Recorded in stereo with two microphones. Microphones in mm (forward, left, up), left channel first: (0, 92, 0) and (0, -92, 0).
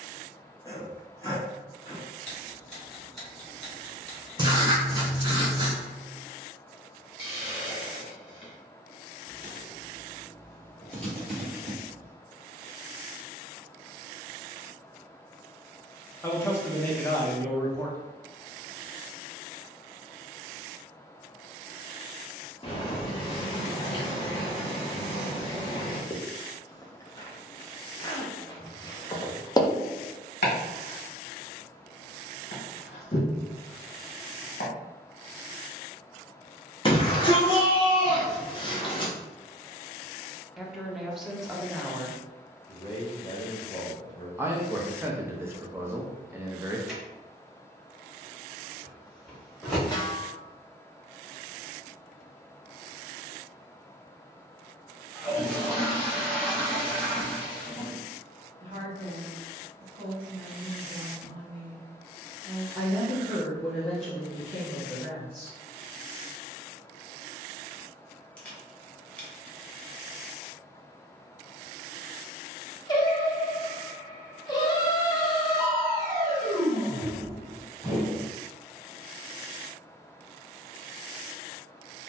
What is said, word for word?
I will trust with the naked eye in your report. After an absence of an hour. Ray Kevin Paul. I, of course, assented to this proposal, and in a very... Hard thing. The cold hand on me. I never heard what eventually became of the rats.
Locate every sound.
0.7 s sawing: 20° left (ahead or behind), 1.1 m
2.2 s ticking: 5° left (ahead or behind), 1.1 m
4.4 s writing: 25° right (ahead or behind), 0.7 m
7.2 s a hiss: 35° left (ahead or behind), 1.2 m
9.3 s footsteps: 25° left (ahead or behind), 1.9 m; by 12.1 s 5° right (ahead or behind), 1.8 m
16.2 s a man speaking: 15° left (ahead or behind), 0.6 m
22.6 s boiling: 30° left (ahead or behind), 0.8 m
26.1 s a zipper: 20° left (ahead or behind), 0.6 m
30.4 s chopping: 65° left (ahead or behind), 1.5 m
36.9 s a shout: 30° left (ahead or behind), 0.7 m
40.6 s a woman speaking: centre (ahead or behind), 0.6 m
42.7 s a man speaking: 25° left (ahead or behind), 0.8 m
44.4 s a man speaking: 15° right (ahead or behind), 0.6 m
46.9 s a drawer: centre (ahead or behind), 1.2 m
49.9 s a snare drum: 25° left (ahead or behind), 0.6 m
55.1 s a toilet flushing: 10° left (ahead or behind), 1.3 m
58.6 s a woman speaking: 25° right (ahead or behind), 1.2 m
62.8 s a woman speaking: centre (ahead or behind), 0.8 m
68.4 s a camera shutter: 5° left (ahead or behind), 0.9 m
72.9 s singing: 25° left (ahead or behind), 0.8 m
75.6 s crushing: 15° right (ahead or behind), 1.7 m